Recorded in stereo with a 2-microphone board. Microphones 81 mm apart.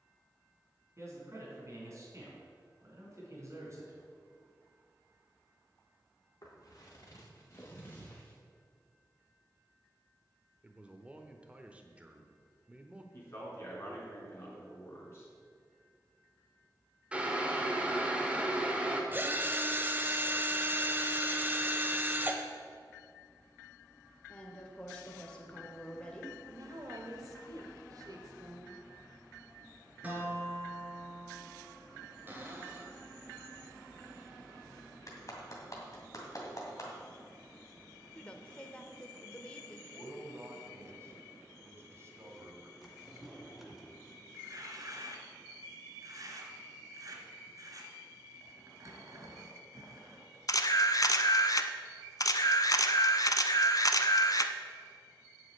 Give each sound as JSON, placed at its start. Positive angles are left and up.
{"t": 1.0, "sound": "a man speaking", "side_deg": -40, "distance_m": 4.0}
{"t": 6.4, "sound": "footsteps", "side_deg": 50, "distance_m": 4.5}
{"t": 10.6, "sound": "a man speaking", "side_deg": -15, "distance_m": 0.8}
{"t": 13.1, "sound": "a man speaking", "side_deg": 35, "distance_m": 4.0}
{"t": 17.1, "sound": "boiling", "side_deg": -15, "distance_m": 1.4}
{"t": 19.1, "sound": "a drill", "side_deg": -25, "distance_m": 1.0}
{"t": 24.3, "sound": "a woman speaking", "side_deg": 15, "distance_m": 1.4}
{"t": 26.5, "sound": "a woman speaking", "side_deg": -55, "distance_m": 1.4}
{"t": 30.0, "sound": "a guitar", "side_deg": -20, "distance_m": 2.5}
{"t": 32.3, "sound": "a cupboard door", "side_deg": -30, "distance_m": 1.8}
{"t": 35.1, "sound": "a clap", "side_deg": 45, "distance_m": 2.0}
{"t": 38.1, "sound": "a woman speaking", "side_deg": 15, "distance_m": 0.9}
{"t": 39.9, "sound": "a man speaking", "side_deg": -35, "distance_m": 1.9}
{"t": 42.8, "sound": "a drawer", "side_deg": -5, "distance_m": 1.5}
{"t": 44.3, "sound": "tearing paper", "side_deg": -50, "distance_m": 2.0}
{"t": 50.5, "sound": "a camera shutter", "side_deg": 50, "distance_m": 0.6}